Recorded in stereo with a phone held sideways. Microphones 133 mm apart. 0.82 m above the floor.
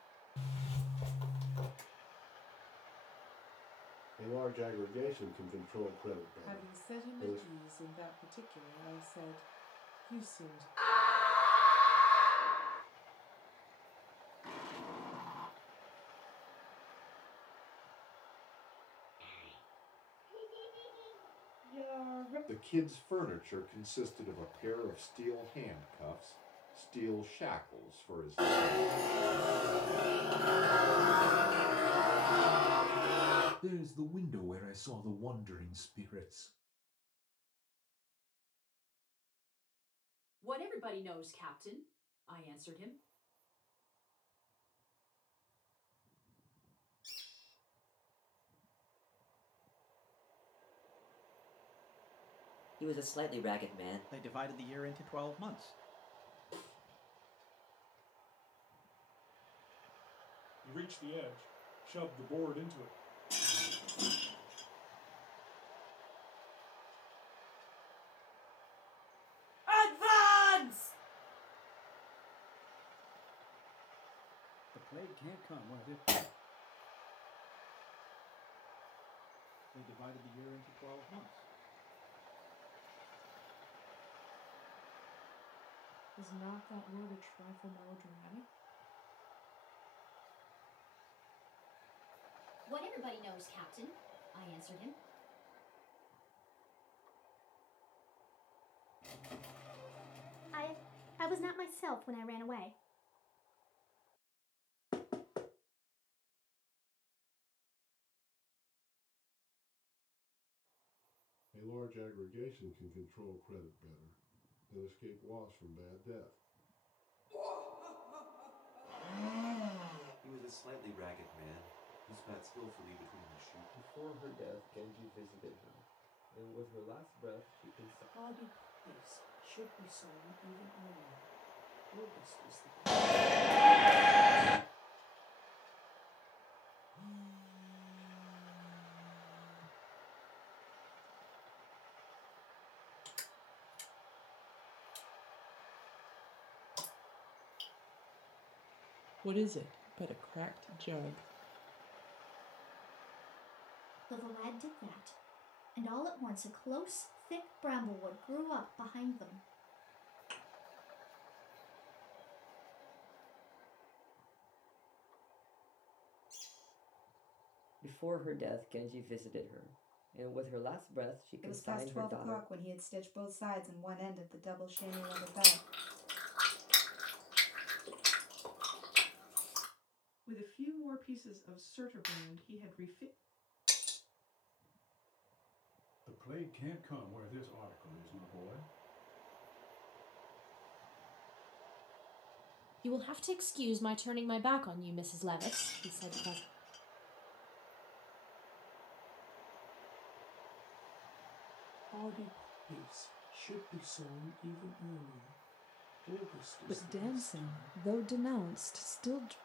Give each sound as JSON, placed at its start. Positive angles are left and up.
{"t": 0.4, "sound": "a zipper", "side_deg": 50, "distance_m": 0.8}
{"t": 1.8, "sound": "tapping", "side_deg": -70, "distance_m": 2.0}
{"t": 4.2, "sound": "a man speaking", "side_deg": -30, "distance_m": 2.5}
{"t": 6.5, "sound": "a woman speaking", "side_deg": 40, "distance_m": 1.1}
{"t": 10.8, "sound": "a scream", "side_deg": 10, "distance_m": 0.7}
{"t": 14.4, "sound": "an explosion", "side_deg": 0, "distance_m": 3.0}
{"t": 19.2, "sound": "a child speaking", "side_deg": -70, "distance_m": 2.0}
{"t": 22.5, "sound": "a man speaking", "side_deg": 70, "distance_m": 1.4}
{"t": 28.4, "sound": "a zipper", "side_deg": -35, "distance_m": 1.6}
{"t": 33.6, "sound": "a man speaking", "side_deg": -25, "distance_m": 0.6}
{"t": 40.4, "sound": "a woman speaking", "side_deg": -15, "distance_m": 2.5}
{"t": 47.0, "sound": "a bird", "side_deg": -30, "distance_m": 1.0}
{"t": 52.8, "sound": "a man speaking", "side_deg": 40, "distance_m": 1.1}
{"t": 54.1, "sound": "a man speaking", "side_deg": 0, "distance_m": 0.7}
{"t": 56.5, "sound": "a snare drum", "side_deg": -45, "distance_m": 2.5}
{"t": 60.6, "sound": "a man speaking", "side_deg": -40, "distance_m": 1.5}
{"t": 63.3, "sound": "a rattle", "side_deg": 50, "distance_m": 1.4}
{"t": 69.7, "sound": "a shout", "side_deg": -20, "distance_m": 1.7}
{"t": 74.7, "sound": "a man speaking", "side_deg": 30, "distance_m": 0.8}
{"t": 76.1, "sound": "breaking glass", "side_deg": -65, "distance_m": 2.5}
{"t": 79.7, "sound": "a man speaking", "side_deg": 50, "distance_m": 1.1}
{"t": 86.2, "sound": "a woman speaking", "side_deg": 55, "distance_m": 0.9}
{"t": 92.7, "sound": "a woman speaking", "side_deg": -70, "distance_m": 3.0}
{"t": 99.0, "sound": "a squeak", "side_deg": 5, "distance_m": 0.6}
{"t": 100.5, "sound": "a woman speaking", "side_deg": 15, "distance_m": 0.7}
{"t": 104.9, "sound": "knocking", "side_deg": 35, "distance_m": 0.8}
{"t": 111.5, "sound": "a man speaking", "side_deg": -70, "distance_m": 3.0}
{"t": 117.3, "sound": "laughter", "side_deg": -10, "distance_m": 1.5}
{"t": 118.8, "sound": "a blender", "side_deg": -10, "distance_m": 2.0}
{"t": 120.2, "sound": "a man speaking", "side_deg": -25, "distance_m": 2.5}
{"t": 123.7, "sound": "a man speaking", "side_deg": -5, "distance_m": 2.5}
{"t": 128.1, "sound": "a woman speaking", "side_deg": -70, "distance_m": 2.0}
{"t": 132.9, "sound": "a shout", "side_deg": 0, "distance_m": 1.0}
{"t": 136.9, "sound": "a phone buzzing", "side_deg": 20, "distance_m": 1.0}
{"t": 143.1, "sound": "crushing", "side_deg": -65, "distance_m": 3.0}
{"t": 149.2, "sound": "a woman speaking", "side_deg": -45, "distance_m": 0.5}
{"t": 154.1, "sound": "a woman speaking", "side_deg": 70, "distance_m": 1.1}
{"t": 160.3, "sound": "a thud", "side_deg": -70, "distance_m": 2.0}
{"t": 166.3, "sound": "a bird", "side_deg": -65, "distance_m": 3.0}
{"t": 167.8, "sound": "a man speaking", "side_deg": -65, "distance_m": 0.7}
{"t": 171.4, "sound": "a woman speaking", "side_deg": -50, "distance_m": 1.2}
{"t": 174.8, "sound": "chewing", "side_deg": 5, "distance_m": 2.5}
{"t": 180.3, "sound": "a woman speaking", "side_deg": -65, "distance_m": 3.5}
{"t": 182.1, "sound": "a clap", "side_deg": 10, "distance_m": 1.3}
{"t": 183.7, "sound": "breaking glass", "side_deg": -30, "distance_m": 0.6}
{"t": 186.1, "sound": "a man speaking", "side_deg": -35, "distance_m": 2.5}
{"t": 192.8, "sound": "a woman speaking", "side_deg": -40, "distance_m": 0.7}
{"t": 195.4, "sound": "a rattle", "side_deg": 5, "distance_m": 0.8}
{"t": 201.9, "sound": "a woman speaking", "side_deg": -55, "distance_m": 3.0}
{"t": 206.7, "sound": "a woman speaking", "side_deg": -5, "distance_m": 0.6}